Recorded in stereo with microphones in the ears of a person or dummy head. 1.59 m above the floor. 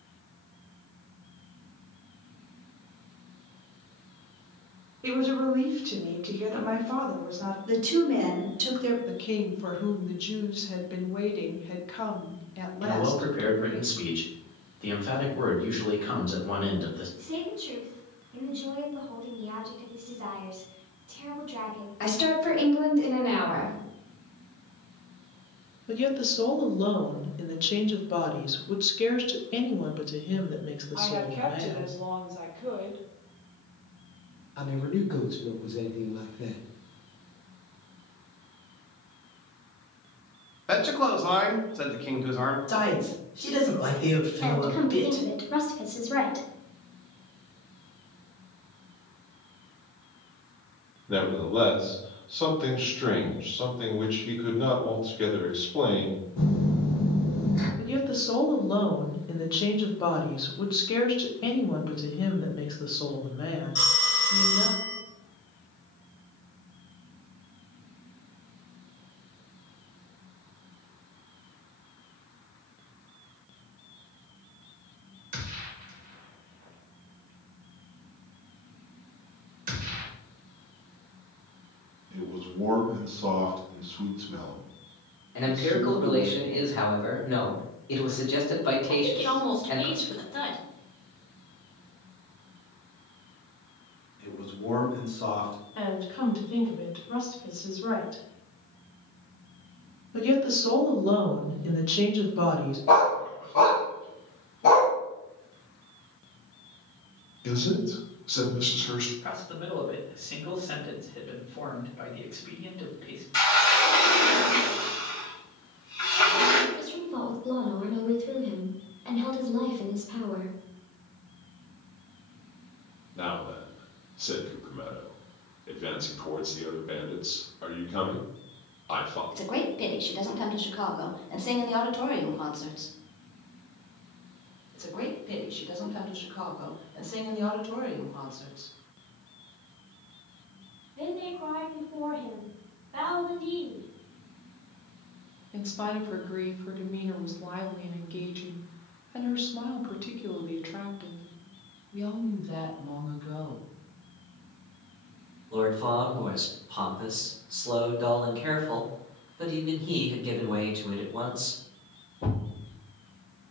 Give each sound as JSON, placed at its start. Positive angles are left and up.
{"t": 5.0, "sound": "a woman speaking", "side_deg": -10, "distance_m": 0.6}
{"t": 7.7, "sound": "a woman speaking", "side_deg": -40, "distance_m": 0.8}
{"t": 9.1, "sound": "a woman speaking", "side_deg": 60, "distance_m": 0.8}
{"t": 12.8, "sound": "a man speaking", "side_deg": 40, "distance_m": 1.0}
{"t": 17.2, "sound": "a woman speaking", "side_deg": -30, "distance_m": 0.9}
{"t": 22.0, "sound": "a woman speaking", "side_deg": 55, "distance_m": 1.3}
{"t": 25.9, "sound": "a woman speaking", "side_deg": 45, "distance_m": 0.6}
{"t": 30.9, "sound": "a woman speaking", "side_deg": -40, "distance_m": 1.0}
{"t": 34.6, "sound": "a man speaking", "side_deg": 50, "distance_m": 0.6}
{"t": 40.7, "sound": "a man speaking", "side_deg": 5, "distance_m": 0.7}
{"t": 42.7, "sound": "a man speaking", "side_deg": 50, "distance_m": 1.3}
{"t": 44.4, "sound": "a woman speaking", "side_deg": 15, "distance_m": 0.7}
{"t": 51.1, "sound": "a man speaking", "side_deg": -5, "distance_m": 1.0}
{"t": 56.4, "sound": "a phone buzzing", "side_deg": 50, "distance_m": 1.5}
{"t": 57.8, "sound": "a woman speaking", "side_deg": 20, "distance_m": 0.5}
{"t": 63.8, "sound": "a phone ringing", "side_deg": 45, "distance_m": 0.6}
{"t": 75.3, "sound": "a gunshot", "side_deg": -40, "distance_m": 0.6}
{"t": 82.1, "sound": "a man speaking", "side_deg": -35, "distance_m": 1.1}
{"t": 85.3, "sound": "a man speaking", "side_deg": 55, "distance_m": 1.2}
{"t": 88.9, "sound": "a woman speaking", "side_deg": 25, "distance_m": 1.0}
{"t": 94.2, "sound": "a man speaking", "side_deg": 65, "distance_m": 1.1}
{"t": 95.8, "sound": "a woman speaking", "side_deg": 75, "distance_m": 1.2}
{"t": 100.1, "sound": "a woman speaking", "side_deg": 70, "distance_m": 1.0}
{"t": 102.9, "sound": "a dog barking", "side_deg": 40, "distance_m": 1.9}
{"t": 107.4, "sound": "a man speaking", "side_deg": 60, "distance_m": 1.0}
{"t": 109.2, "sound": "a man speaking", "side_deg": 45, "distance_m": 1.0}
{"t": 113.3, "sound": "a sliding door", "side_deg": 20, "distance_m": 1.2}
{"t": 116.7, "sound": "a woman speaking", "side_deg": 15, "distance_m": 0.9}
{"t": 123.2, "sound": "a man speaking", "side_deg": 40, "distance_m": 0.7}
{"t": 129.3, "sound": "a woman speaking", "side_deg": 20, "distance_m": 0.8}
{"t": 134.7, "sound": "a woman speaking", "side_deg": 70, "distance_m": 1.3}
{"t": 141.0, "sound": "a woman speaking", "side_deg": -35, "distance_m": 0.8}
{"t": 145.5, "sound": "a woman speaking", "side_deg": 10, "distance_m": 0.7}
{"t": 151.9, "sound": "a woman speaking", "side_deg": 80, "distance_m": 1.3}
{"t": 155.5, "sound": "a man speaking", "side_deg": -20, "distance_m": 1.1}
{"t": 162.2, "sound": "a thud", "side_deg": 35, "distance_m": 1.2}